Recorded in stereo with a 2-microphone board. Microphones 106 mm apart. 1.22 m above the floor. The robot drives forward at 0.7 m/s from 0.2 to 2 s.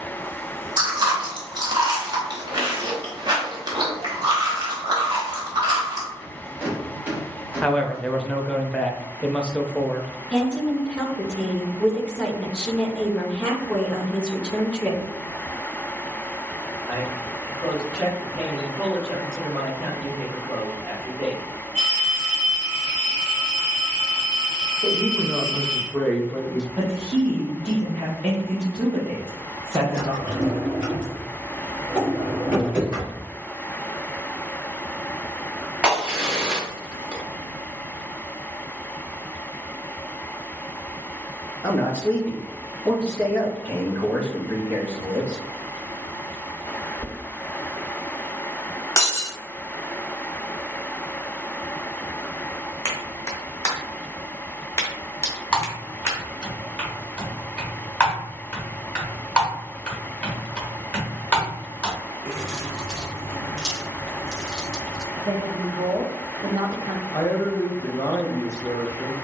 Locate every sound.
0.8 s chewing: 40° right (ahead or behind), 1.5 m; by 6.1 s 45° right (ahead or behind), 1.4 m
6.2 s a rattle: 20° right (ahead or behind), 1.1 m
7.6 s a man speaking: 10° left (ahead or behind), 0.6 m
10.3 s a woman speaking: 10° left (ahead or behind), 1.2 m
16.9 s a man speaking: 5° right (ahead or behind), 1.6 m
21.8 s a phone ringing: 65° right (ahead or behind), 1.3 m
24.8 s a woman speaking: 5° left (ahead or behind), 1.0 m
26.8 s a man speaking: 10° right (ahead or behind), 1.3 m
29.9 s a drawer: 15° right (ahead or behind), 2 m
35.8 s a crack: 10° right (ahead or behind), 1.2 m
41.6 s a man speaking: 15° left (ahead or behind), 1.6 m
47.0 s knocking: 15° left (ahead or behind), 1.4 m
49.0 s breaking glass: 30° left (ahead or behind), 0.7 m
52.9 s a clap: 25° left (ahead or behind), 1.0 m
55.5 s typing on a keyboard: 15° left (ahead or behind), 1.3 m
62.2 s keys jangling: centre (ahead or behind), 1.5 m
65.2 s a woman speaking: 45° right (ahead or behind), 0.6 m
67.1 s a man speaking: 30° left (ahead or behind), 1.0 m